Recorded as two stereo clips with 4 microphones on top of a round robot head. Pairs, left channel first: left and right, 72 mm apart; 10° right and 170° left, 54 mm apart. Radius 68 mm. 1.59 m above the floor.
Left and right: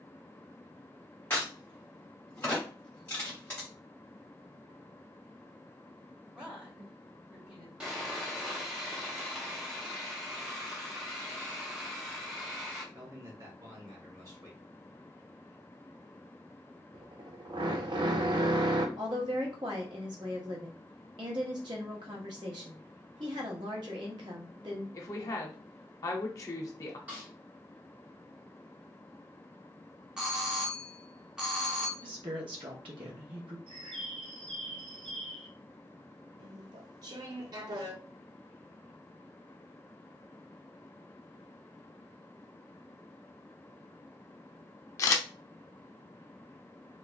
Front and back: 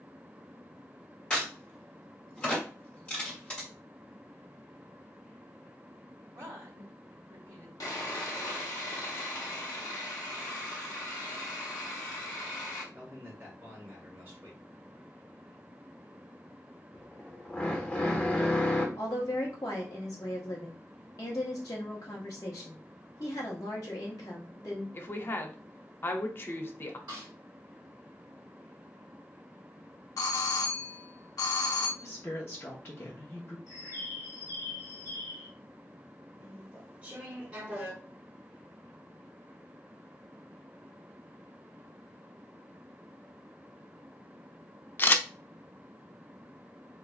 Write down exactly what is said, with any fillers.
Run repeatedly. Tell him that that bond matter must wait. Although very quiet in his way of living, and in his general conversation, he had a larger income than. If we had, I would choose the. His spirits dropped again, and he grew. Chewing at the.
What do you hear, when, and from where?
1.3 s a crack: 40° left, 1.1 m
6.3 s a woman speaking: 165° right, 2 m
7.8 s sawing: 15° right, 0.7 m
12.9 s a man speaking: 130° right, 1.4 m
16.9 s a drill: 80° right, 0.6 m
19.0 s a woman speaking: 55° right, 0.8 m
24.9 s a woman speaking: 35° left, 0.7 m
27.1 s a snare drum: 155° right, 2 m
30.2 s a doorbell: 10° right, 0.6 m
32.0 s a woman speaking: 70° right, 0.7 m
33.7 s a bird: 65° right, 0.5 m
36.4 s chewing: 125° right, 0.7 m
45.0 s a camera shutter: 40° left, 0.5 m